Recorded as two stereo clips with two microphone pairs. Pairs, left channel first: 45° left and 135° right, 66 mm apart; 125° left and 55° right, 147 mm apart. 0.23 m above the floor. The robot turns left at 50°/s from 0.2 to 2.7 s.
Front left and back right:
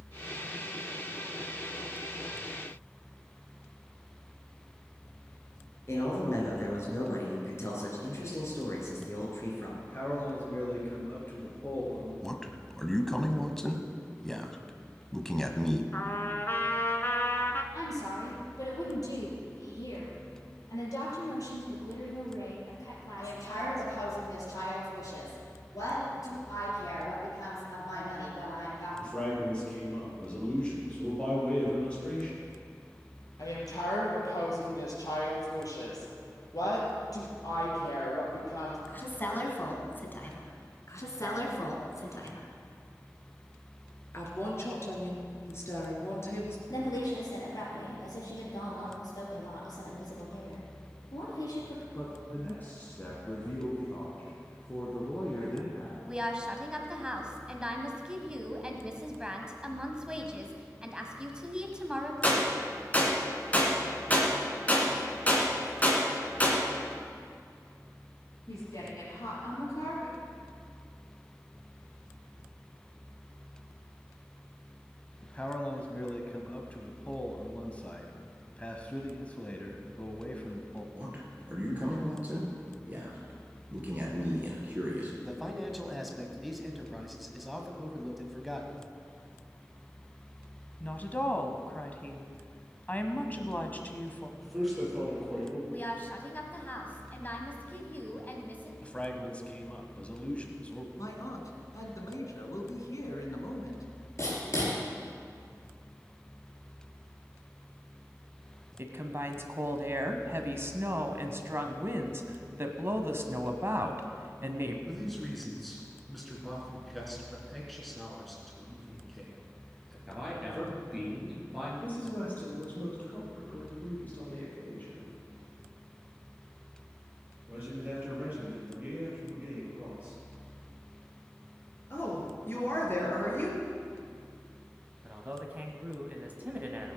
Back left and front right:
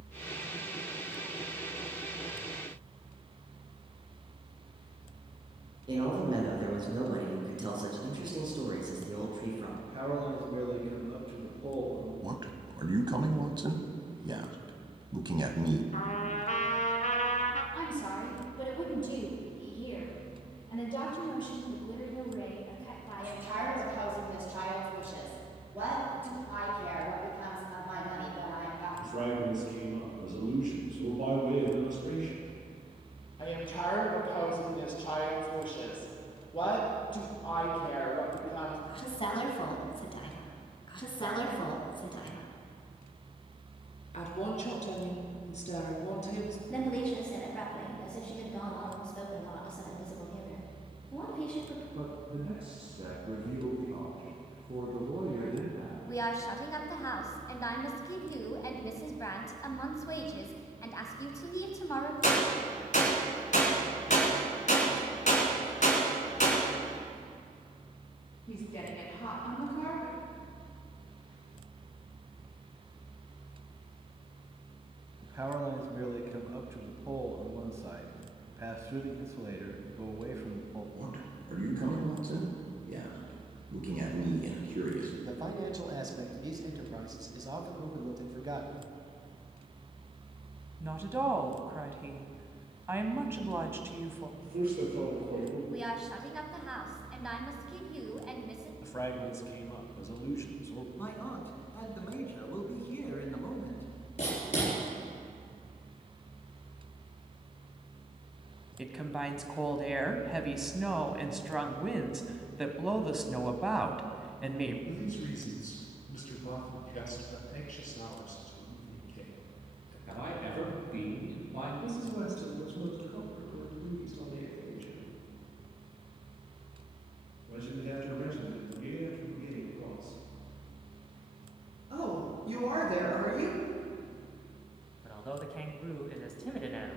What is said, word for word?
In all the meadow there was nobody who could tell such interesting stories as the old tree frog. Powerline's merely come up to the pole. What? Are you coming, Watson? Yeah, looking at me. I'm sorry, but it wouldn't do here. And the doctor motioned to the glittering array of cut glass. I am tired of opposing this child's wishes. What do I care what becomes of my money that I've got? The fragments came up as illusions, or by way of illustration. I am tired of opposing this child's wishes. What do I care what becomes? Got a cellar full, said Dinah. Got a cellar full, said Dinah. Add one chopped onion and stir in one tablespoon. Then Felicia said abruptly, as if she had gone on and spoken about to some invisible neighbor. One patient would... But the next step revealed the object, for the lawyer did that. We are shutting up the house, and I must give you and Missus Brandt a month's wages and ask you to leave tomorrow. He's getting it hot on the carpet. The power lines merely come up to the pole on one side, pass through the insulator, and go away from the pole. What? Are you coming, Watson? Yeah. Looking at me and curious. The financial aspect of these enterprises is often overlooked and forgotten. Not at all, cried he. I am much obliged to you for... First I thought for you. We are shutting up the house, and I must give you and Missus The fragments came up as illusions, or... My aunt and the Major will be here in a moment. It combines cold air, heavy snow, and strong winds that blow the snow about, and may... For these reasons, Mister Buffett passed anxious hours until evening came. Have I ever been? My Missus Weston was most comfortable and pleased on the occasion. Wasn't that a resident from day after day across? Oh, you are there, are you? But although the kangaroo is as timid an animal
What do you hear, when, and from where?
5.9 s a man speaking: 5° left, 3.5 m
9.8 s a man speaking: 10° right, 3.5 m
12.2 s a man speaking: 35° right, 1.2 m
15.9 s a trumpet: 100° left, 0.9 m
17.7 s a woman speaking: 70° left, 5 m
23.2 s a woman speaking: 20° left, 5.5 m
29.0 s a man speaking: 30° right, 6.5 m
33.4 s a woman speaking: 70° left, 4.5 m
38.9 s a woman speaking: 90° left, 1.9 m
40.9 s a woman speaking: 75° left, 2.5 m
44.1 s a woman speaking: 90° left, 3 m
46.7 s a woman speaking: 45° left, 5 m
51.9 s a man speaking: 15° right, 2 m
56.1 s a woman speaking: 165° left, 1.5 m
62.2 s a gunshot: 110° left, 2.5 m
68.5 s a woman speaking: 60° left, 4.5 m
75.2 s a man speaking: 5° right, 1.1 m
81.0 s a man speaking: 70° right, 4 m
85.2 s a man speaking: 45° right, 1.4 m
90.8 s a woman speaking: 5° left, 1.1 m
94.4 s a man speaking: 45° right, 5.5 m
95.7 s a woman speaking: 25° left, 1.7 m
98.8 s a man speaking: 85° left, 1.3 m
101.0 s a man speaking: 55° left, 1.9 m
104.2 s writing: 85° left, 4.5 m
108.8 s a woman speaking: 135° right, 1.2 m
114.9 s a man speaking: 135° left, 3 m
120.1 s a man speaking: 50° right, 4.5 m
121.8 s a woman speaking: 20° right, 5.5 m
127.5 s a man speaking: 65° right, 6 m
131.9 s a woman speaking: 10° right, 3 m
135.0 s a man speaking: 150° right, 1.0 m